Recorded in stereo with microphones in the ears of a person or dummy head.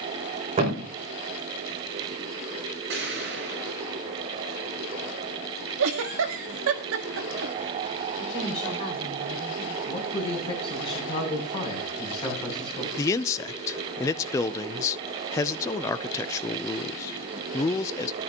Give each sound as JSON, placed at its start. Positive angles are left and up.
{"t": 0.6, "sound": "a thud", "side_deg": -40, "distance_m": 6.0}
{"t": 2.9, "sound": "an explosion", "side_deg": -60, "distance_m": 5.5}
{"t": 5.8, "sound": "a giggle", "side_deg": -70, "distance_m": 1.8}
{"t": 8.2, "sound": "a woman speaking", "side_deg": 30, "distance_m": 5.5}
{"t": 9.8, "sound": "a man speaking", "side_deg": 30, "distance_m": 8.5}
{"t": 13.0, "sound": "a man speaking", "side_deg": 20, "distance_m": 0.6}